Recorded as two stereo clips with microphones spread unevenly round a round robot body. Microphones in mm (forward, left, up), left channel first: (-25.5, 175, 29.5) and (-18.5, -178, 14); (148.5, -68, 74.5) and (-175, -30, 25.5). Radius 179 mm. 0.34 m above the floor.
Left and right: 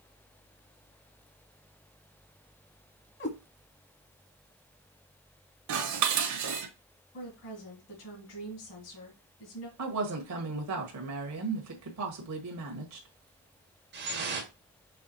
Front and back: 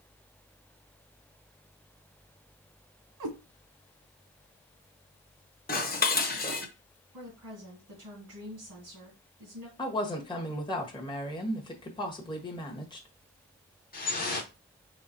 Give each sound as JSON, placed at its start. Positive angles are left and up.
{"t": 3.2, "sound": "a cat meowing", "azimuth_deg": 150, "distance_m": 1.4}
{"t": 5.7, "sound": "dishes clattering", "azimuth_deg": -70, "distance_m": 1.1}
{"t": 7.1, "sound": "a woman speaking", "azimuth_deg": 135, "distance_m": 2.5}
{"t": 9.8, "sound": "a woman speaking", "azimuth_deg": -85, "distance_m": 1.5}
{"t": 13.9, "sound": "dripping", "azimuth_deg": -65, "distance_m": 1.7}